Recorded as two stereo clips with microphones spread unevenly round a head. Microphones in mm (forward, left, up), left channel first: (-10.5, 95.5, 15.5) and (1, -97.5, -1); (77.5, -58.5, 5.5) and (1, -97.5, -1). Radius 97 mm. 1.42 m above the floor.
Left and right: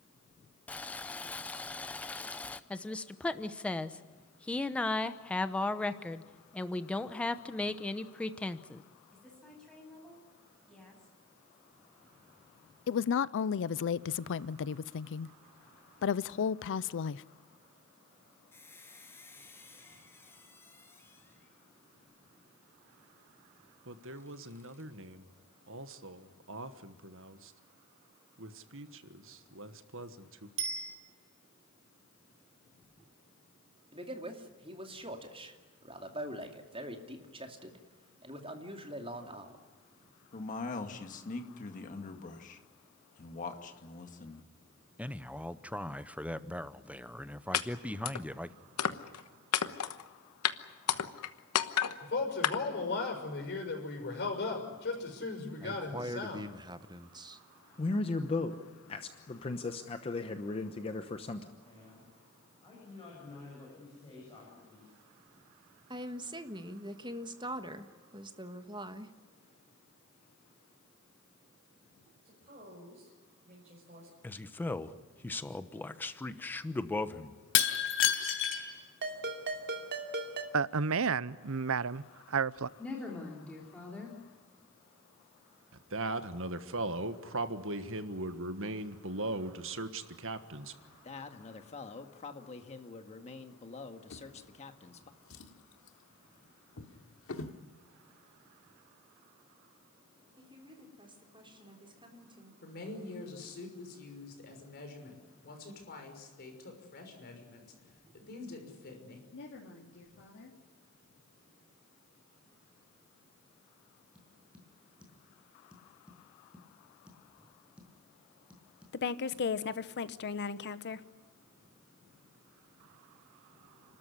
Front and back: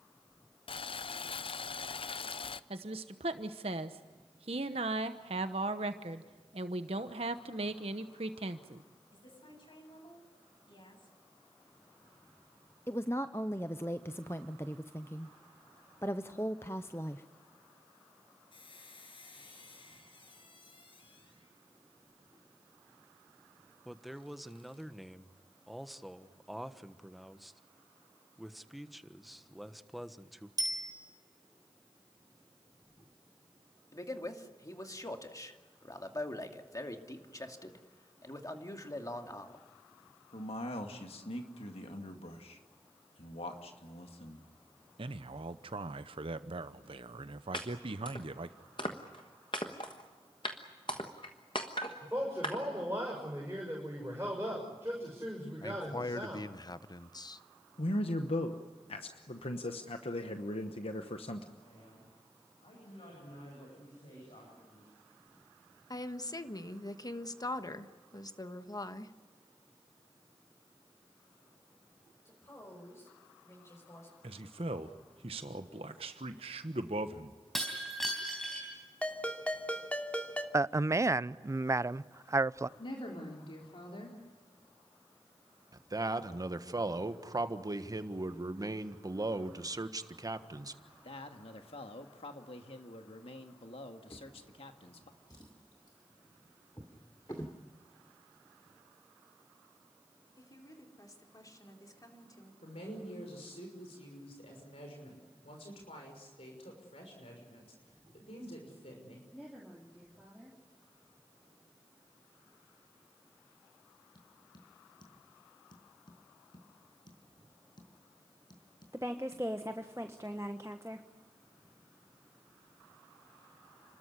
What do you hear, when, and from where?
0.7 s boiling: 10° left, 0.6 m
2.7 s a woman speaking: straight behind, 0.9 m
9.1 s a woman speaking: 5° left, 8 m
12.9 s a woman speaking: 100° left, 0.6 m
18.5 s a squeak: 15° left, 4.5 m
23.9 s a man speaking: 65° right, 1.4 m
30.6 s a bicycle bell: 110° right, 5.5 m
33.9 s a man speaking: 20° right, 2.5 m
40.3 s a man speaking: 40° left, 2 m
45.0 s a man speaking: 170° right, 0.9 m
47.5 s chopping: 90° left, 1.1 m
52.0 s a man speaking: 130° left, 6 m
55.6 s a man speaking: 15° right, 1.0 m
57.8 s a man speaking: 30° left, 1.0 m
61.6 s a man speaking: 25° left, 9 m
65.9 s a woman speaking: 20° right, 1.4 m
72.2 s a woman speaking: 25° right, 5.5 m
74.2 s a man speaking: 175° left, 1.2 m
77.5 s breaking glass: 115° left, 3.5 m
79.0 s a ringtone: 50° right, 2.5 m
80.5 s a man speaking: 95° right, 0.6 m
82.8 s a woman speaking: 10° left, 3.5 m
85.7 s a man speaking: 110° right, 1.4 m
90.9 s a man speaking: 35° left, 1.8 m
94.1 s a drawer: 90° left, 1.9 m
100.4 s a woman speaking: 20° right, 5 m
102.6 s a woman speaking: 50° left, 6 m
109.3 s a woman speaking: 120° left, 3.5 m
114.2 s tapping: straight ahead, 5 m
118.9 s a woman speaking: 130° left, 1.0 m